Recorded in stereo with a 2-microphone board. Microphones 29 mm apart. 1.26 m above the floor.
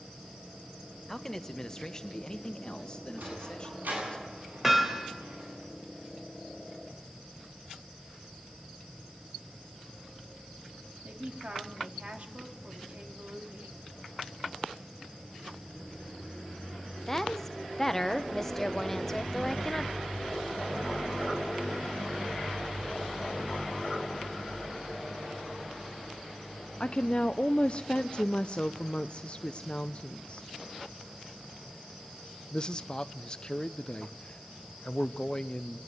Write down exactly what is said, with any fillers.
How can its administration be anything else than a succession of laws? Let me found my cash book for the kangaroo meeting. That is better, Miss Dearborn answered, though I cannot... I can now almost fancy myself amongst the Swiss mountains. Missus Barton has carried the day, and we're going in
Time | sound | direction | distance
1.1 | a man speaking | 10° left (ahead or behind) | 0.7 m
3.2 | a sliding door | 85° right | 9 m
4.6 | hammering | 10° right (ahead or behind) | 2.5 m
11.0 | a man speaking | 50° right (ahead or behind) | 2 m
17.1 | a woman speaking | 10° left (ahead or behind) | 1.0 m
26.8 | a woman speaking | 40° left (ahead or behind) | 0.5 m
32.5 | a man speaking | 30° left (ahead or behind) | 0.7 m